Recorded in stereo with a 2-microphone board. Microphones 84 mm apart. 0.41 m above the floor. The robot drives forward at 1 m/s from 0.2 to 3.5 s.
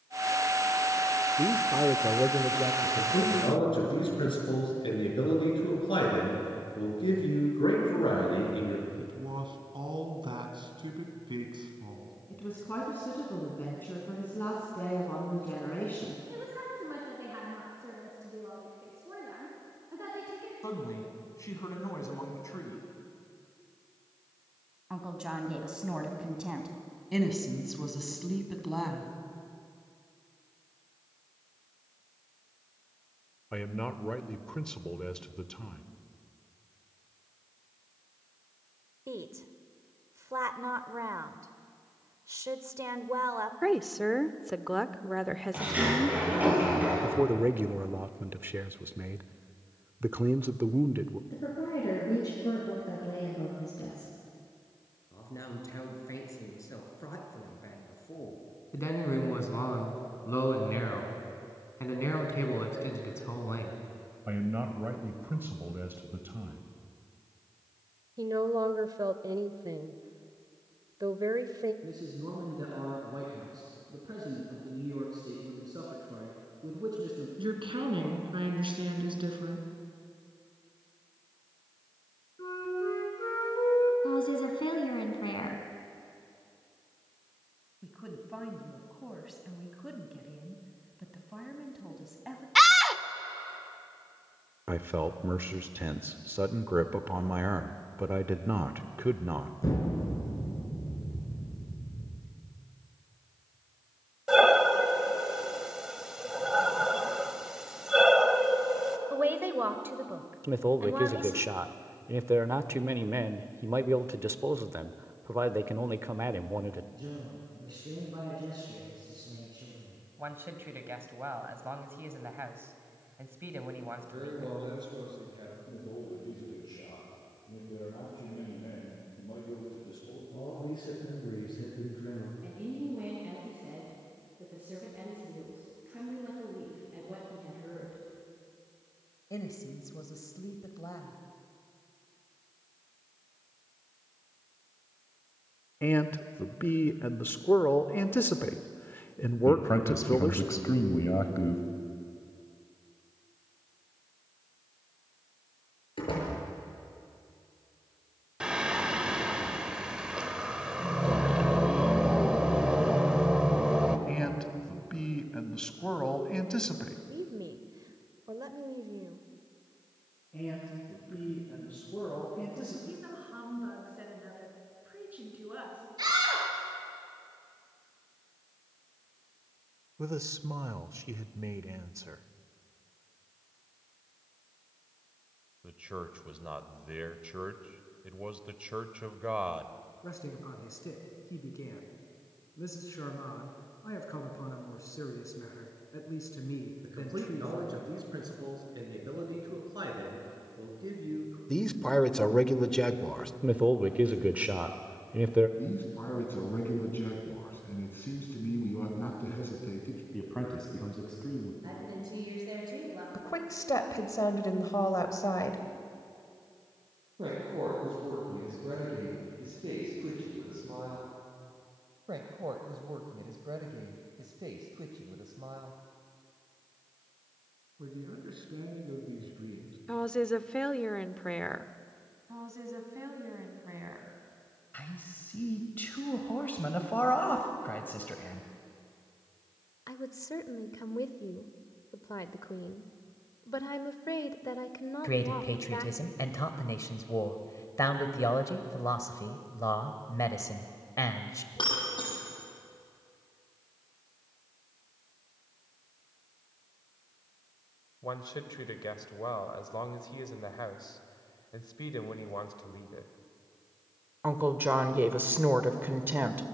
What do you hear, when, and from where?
1.4 s a man speaking: 20° right (ahead or behind), 0.8 m; by 2.7 s 10° right (ahead or behind), 1.3 m
2.8 s a man speaking: 80° left, 7 m; by 8.9 s 75° left (ahead or behind), 7.5 m
9.0 s a man speaking: 70° right (ahead or behind), 3.5 m
12.3 s a woman speaking: 20° left (ahead or behind), 4 m
16.3 s a woman speaking: 35° right (ahead or behind), 4 m
20.6 s a man speaking: 40° left (ahead or behind), 4 m
24.9 s a woman speaking: 10° right (ahead or behind), 2.5 m
27.1 s a woman speaking: centre (ahead or behind), 4 m
33.5 s a man speaking: 10° left (ahead or behind), 1.3 m
39.1 s a woman speaking: 35° right (ahead or behind), 1.2 m
43.6 s a woman speaking: centre (ahead or behind), 0.8 m
45.5 s a sliding door: 20° right (ahead or behind), 8.5 m
47.0 s a man speaking: 25° right (ahead or behind), 0.8 m
51.3 s a woman speaking: 45° left (ahead or behind), 6.5 m
55.1 s a man speaking: 40° left (ahead or behind), 5 m
58.7 s a man speaking: 30° left (ahead or behind), 4 m
64.3 s a man speaking: 25° right (ahead or behind), 1.8 m
68.2 s a woman speaking: 50° right (ahead or behind), 1.2 m
71.8 s a man speaking: 50° right (ahead or behind), 4 m
77.4 s a woman speaking: 75° right (ahead or behind), 4 m
82.4 s a flute: 45° left (ahead or behind), 5 m
84.0 s a woman speaking: 75° left (ahead or behind), 3 m
87.8 s a woman speaking: 5° right (ahead or behind), 2.5 m
92.5 s a scream: centre (ahead or behind), 0.8 m
94.7 s a man speaking: 30° right (ahead or behind), 0.8 m
99.6 s an explosion: 40° left (ahead or behind), 5 m
104.3 s breathing: 10° right (ahead or behind), 1.8 m
109.1 s a woman speaking: 25° right (ahead or behind), 1.7 m
110.4 s a man speaking: 35° right (ahead or behind), 0.9 m
116.9 s a man speaking: 55° right (ahead or behind), 5.5 m
120.2 s a man speaking: 30° right (ahead or behind), 2.5 m
124.1 s a man speaking: 60° right (ahead or behind), 7 m
125.7 s a man speaking: 65° left (ahead or behind), 9.5 m
130.3 s a man speaking: 65° left (ahead or behind), 7 m
132.4 s a woman speaking: 20° right (ahead or behind), 7.5 m
139.3 s a woman speaking: 45° left (ahead or behind), 1.9 m
145.8 s a man speaking: 25° left (ahead or behind), 0.9 m
149.4 s a man speaking: 40° left (ahead or behind), 1.9 m
156.0 s a door slam: 80° left, 6.5 m
158.4 s singing: 10° right (ahead or behind), 1.7 m
164.1 s a man speaking: 5° left (ahead or behind), 2 m
167.1 s a woman speaking: 50° right (ahead or behind), 1.3 m
170.3 s a man speaking: 15° left (ahead or behind), 9.5 m
172.9 s a woman speaking: 20° right (ahead or behind), 6.5 m
176.0 s a scream: 50° right (ahead or behind), 6 m
180.0 s a man speaking: 35° right (ahead or behind), 0.9 m
185.6 s a man speaking: 15° right (ahead or behind), 1.3 m
190.0 s a man speaking: 40° left (ahead or behind), 3.5 m
196.8 s a man speaking: 55° right (ahead or behind), 5.5 m
201.5 s a man speaking: 5° left (ahead or behind), 1.2 m
203.4 s a man speaking: 20° right (ahead or behind), 1.0 m
205.6 s a man speaking: 25° left (ahead or behind), 4.5 m
210.1 s a man speaking: 10° left (ahead or behind), 3 m
211.6 s a woman speaking: 55° right (ahead or behind), 9 m
213.1 s a woman speaking: 45° left (ahead or behind), 2 m
217.2 s a woman speaking: 80° right, 9 m
222.1 s a woman speaking: 60° right (ahead or behind), 1.7 m
227.8 s a man speaking: 70° right (ahead or behind), 4 m
229.9 s a woman speaking: 10° left (ahead or behind), 0.7 m
232.3 s a woman speaking: 35° right (ahead or behind), 4 m
234.7 s a man speaking: 20° left (ahead or behind), 2.0 m
239.9 s a woman speaking: 45° left (ahead or behind), 1.1 m
245.0 s a man speaking: 40° left (ahead or behind), 1.6 m
251.6 s breaking glass: 70° left (ahead or behind), 6.5 m
258.0 s a man speaking: 55° left (ahead or behind), 1.5 m
264.2 s a woman speaking: 25° right (ahead or behind), 1.5 m